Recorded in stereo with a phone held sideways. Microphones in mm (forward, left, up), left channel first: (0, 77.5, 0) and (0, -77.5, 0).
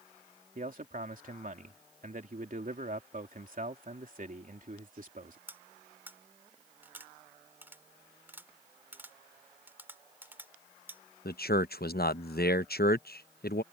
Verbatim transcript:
He also promised him money, and that he would deliver up both himself and the city into his disposal. The church was not their church. It was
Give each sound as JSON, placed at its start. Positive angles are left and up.
{"t": 0.6, "sound": "a man speaking", "side_deg": -60}
{"t": 5.5, "sound": "cutlery clinking", "side_deg": -15}
{"t": 11.2, "sound": "a man speaking", "side_deg": 85}